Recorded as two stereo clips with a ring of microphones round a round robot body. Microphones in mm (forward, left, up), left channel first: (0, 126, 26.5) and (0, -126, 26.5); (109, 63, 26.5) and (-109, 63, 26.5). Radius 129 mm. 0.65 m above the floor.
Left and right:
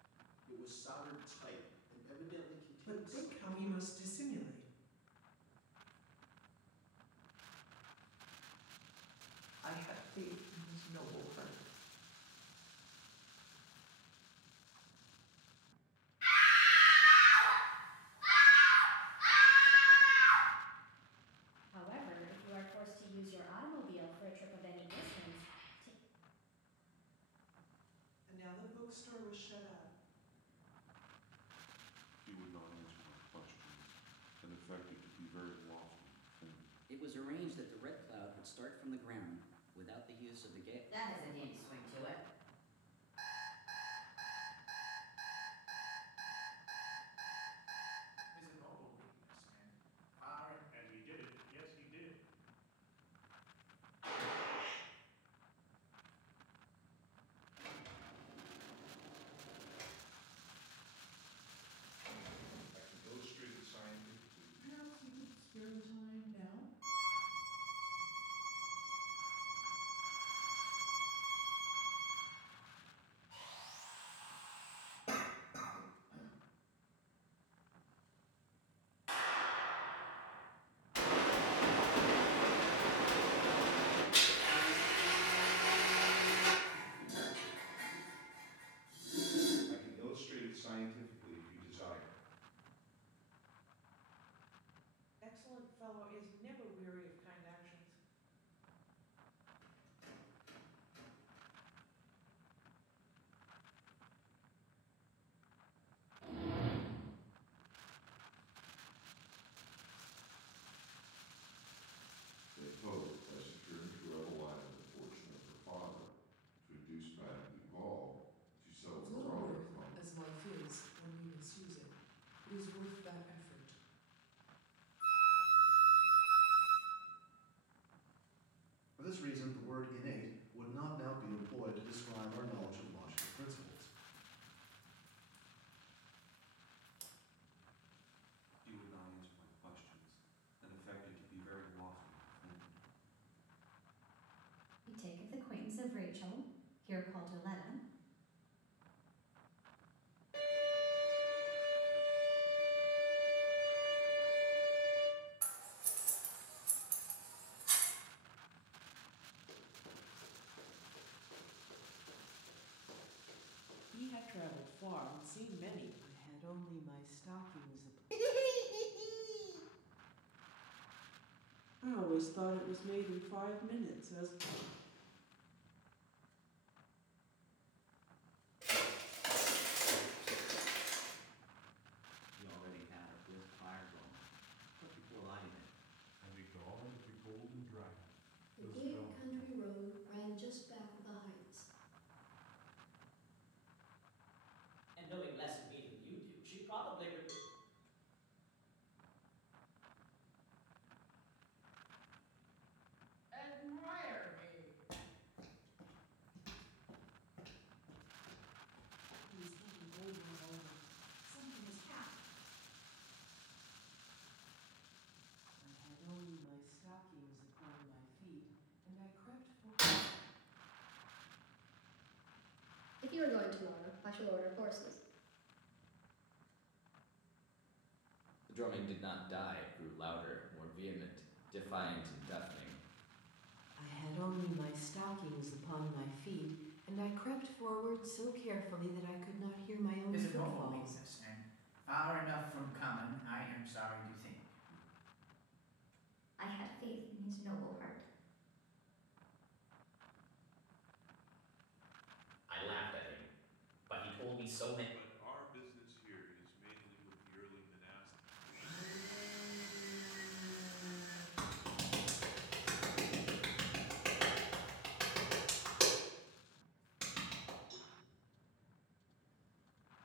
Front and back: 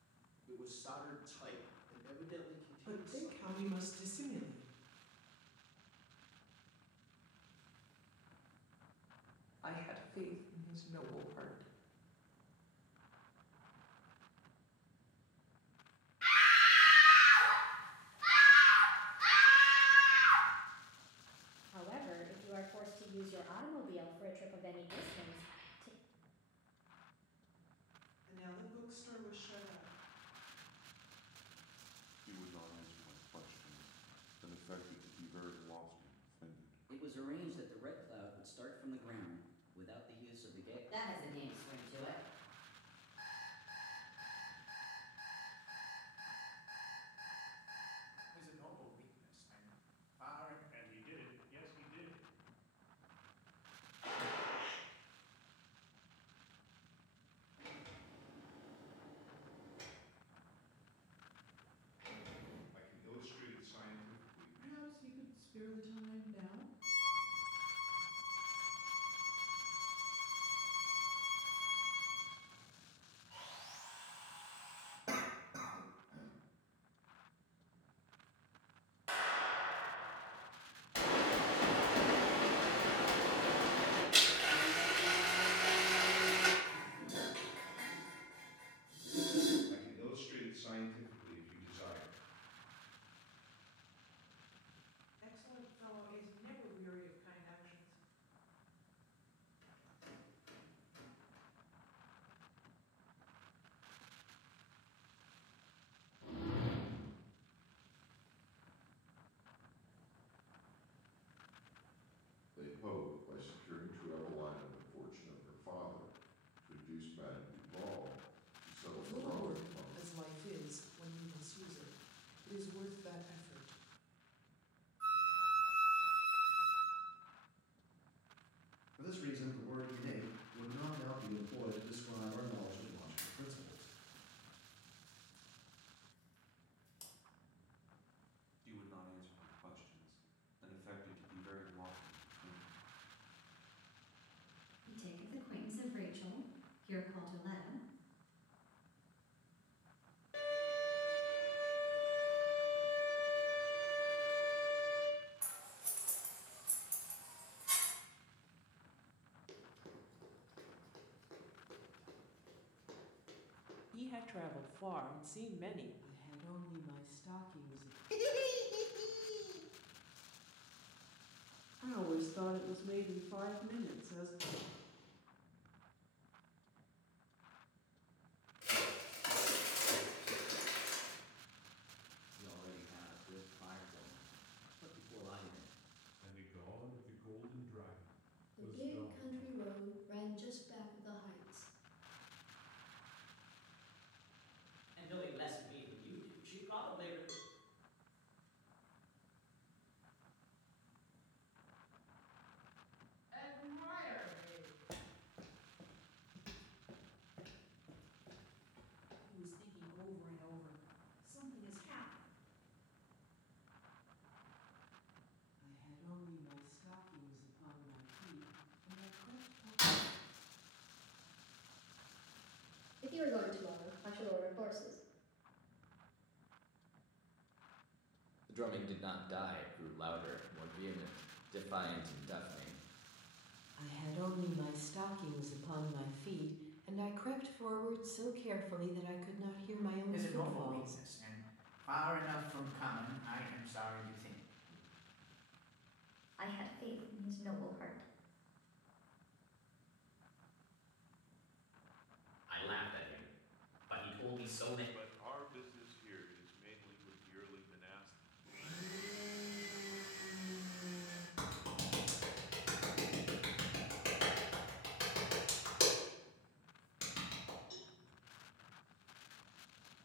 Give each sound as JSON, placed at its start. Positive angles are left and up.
{"t": 0.5, "sound": "a man speaking", "azimuth_deg": 115, "distance_m": 1.4}
{"t": 2.9, "sound": "a woman speaking", "azimuth_deg": 120, "distance_m": 1.1}
{"t": 9.6, "sound": "a woman speaking", "azimuth_deg": 70, "distance_m": 1.0}
{"t": 16.2, "sound": "a scream", "azimuth_deg": 85, "distance_m": 1.7}
{"t": 21.7, "sound": "a woman speaking", "azimuth_deg": 75, "distance_m": 0.7}
{"t": 24.9, "sound": "an explosion", "azimuth_deg": 100, "distance_m": 0.9}
{"t": 28.3, "sound": "a woman speaking", "azimuth_deg": 45, "distance_m": 2.0}
{"t": 32.3, "sound": "a man speaking", "azimuth_deg": 50, "distance_m": 0.6}
{"t": 36.9, "sound": "a man speaking", "azimuth_deg": -110, "distance_m": 0.7}
{"t": 40.9, "sound": "a woman speaking", "azimuth_deg": 60, "distance_m": 1.8}
{"t": 43.2, "sound": "an alarm clock", "azimuth_deg": -60, "distance_m": 0.9}
{"t": 48.3, "sound": "a man speaking", "azimuth_deg": 90, "distance_m": 1.8}
{"t": 50.7, "sound": "a man speaking", "azimuth_deg": 40, "distance_m": 1.3}
{"t": 54.0, "sound": "a gunshot", "azimuth_deg": 60, "distance_m": 1.9}
{"t": 57.6, "sound": "a sliding door", "azimuth_deg": -125, "distance_m": 1.0}
{"t": 62.7, "sound": "a man speaking", "azimuth_deg": -25, "distance_m": 1.4}
{"t": 64.6, "sound": "a woman speaking", "azimuth_deg": 120, "distance_m": 1.2}
{"t": 66.8, "sound": "a violin", "azimuth_deg": 10, "distance_m": 0.9}
{"t": 73.3, "sound": "sawing", "azimuth_deg": 55, "distance_m": 1.9}
{"t": 75.1, "sound": "a cough", "azimuth_deg": 125, "distance_m": 1.1}
{"t": 79.1, "sound": "a clap", "azimuth_deg": 100, "distance_m": 2.0}
{"t": 81.0, "sound": "a pop", "azimuth_deg": 65, "distance_m": 2.5}
{"t": 84.1, "sound": "a blender", "azimuth_deg": 90, "distance_m": 1.8}
{"t": 86.6, "sound": "dishes clattering", "azimuth_deg": 95, "distance_m": 1.8}
{"t": 89.7, "sound": "a man speaking", "azimuth_deg": -40, "distance_m": 1.3}
{"t": 95.2, "sound": "a woman speaking", "azimuth_deg": 0, "distance_m": 1.8}
{"t": 99.6, "sound": "a rattle", "azimuth_deg": 40, "distance_m": 1.1}
{"t": 106.2, "sound": "a whoosh", "azimuth_deg": -25, "distance_m": 0.8}
{"t": 112.6, "sound": "a man speaking", "azimuth_deg": 65, "distance_m": 1.2}
{"t": 119.0, "sound": "a woman speaking", "azimuth_deg": 90, "distance_m": 1.1}
{"t": 125.0, "sound": "a flute", "azimuth_deg": 85, "distance_m": 2.5}
{"t": 129.0, "sound": "a man speaking", "azimuth_deg": 15, "distance_m": 1.5}
{"t": 133.2, "sound": "a pop", "azimuth_deg": -50, "distance_m": 0.8}
{"t": 138.7, "sound": "a man speaking", "azimuth_deg": 115, "distance_m": 1.3}
{"t": 144.9, "sound": "a woman speaking", "azimuth_deg": -15, "distance_m": 1.5}
{"t": 150.3, "sound": "a violin", "azimuth_deg": 35, "distance_m": 1.1}
{"t": 155.4, "sound": "scissors", "azimuth_deg": -95, "distance_m": 1.0}
{"t": 159.5, "sound": "running footsteps", "azimuth_deg": 130, "distance_m": 1.0}
{"t": 163.9, "sound": "a woman speaking", "azimuth_deg": 95, "distance_m": 0.5}
{"t": 166.0, "sound": "a woman speaking", "azimuth_deg": 10, "distance_m": 0.5}
{"t": 168.1, "sound": "laughter", "azimuth_deg": 10, "distance_m": 0.6}
{"t": 171.8, "sound": "a woman speaking", "azimuth_deg": -110, "distance_m": 0.7}
{"t": 174.4, "sound": "an explosion", "azimuth_deg": 65, "distance_m": 0.5}
{"t": 178.6, "sound": "a crack", "azimuth_deg": 0, "distance_m": 1.9}
{"t": 182.4, "sound": "a man speaking", "azimuth_deg": -90, "distance_m": 0.7}
{"t": 186.2, "sound": "a man speaking", "azimuth_deg": -130, "distance_m": 1.0}
{"t": 188.6, "sound": "a woman speaking", "azimuth_deg": 35, "distance_m": 1.4}
{"t": 195.0, "sound": "a man speaking", "azimuth_deg": 25, "distance_m": 2.0}
{"t": 197.3, "sound": "a cowbell", "azimuth_deg": 80, "distance_m": 0.9}
{"t": 203.3, "sound": "a woman speaking", "azimuth_deg": -5, "distance_m": 2.0}
{"t": 204.9, "sound": "footsteps", "azimuth_deg": 90, "distance_m": 1.6}
{"t": 209.3, "sound": "a woman speaking", "azimuth_deg": 50, "distance_m": 2.0}
{"t": 215.6, "sound": "a woman speaking", "azimuth_deg": -25, "distance_m": 2.0}
{"t": 219.8, "sound": "breaking glass", "azimuth_deg": 5, "distance_m": 1.7}
{"t": 223.0, "sound": "a woman speaking", "azimuth_deg": -110, "distance_m": 0.9}
{"t": 228.5, "sound": "a man speaking", "azimuth_deg": 135, "distance_m": 0.5}
{"t": 233.8, "sound": "a woman speaking", "azimuth_deg": 130, "distance_m": 0.7}
{"t": 240.1, "sound": "a man speaking", "azimuth_deg": 105, "distance_m": 1.5}
{"t": 246.4, "sound": "a woman speaking", "azimuth_deg": 80, "distance_m": 1.4}
{"t": 252.5, "sound": "a man speaking", "azimuth_deg": -10, "distance_m": 1.8}
{"t": 254.9, "sound": "a man speaking", "azimuth_deg": 100, "distance_m": 0.6}
{"t": 258.4, "sound": "a blender", "azimuth_deg": 105, "distance_m": 1.9}
{"t": 261.4, "sound": "a clap", "azimuth_deg": 5, "distance_m": 1.6}
{"t": 267.7, "sound": "a cowbell", "azimuth_deg": -25, "distance_m": 1.7}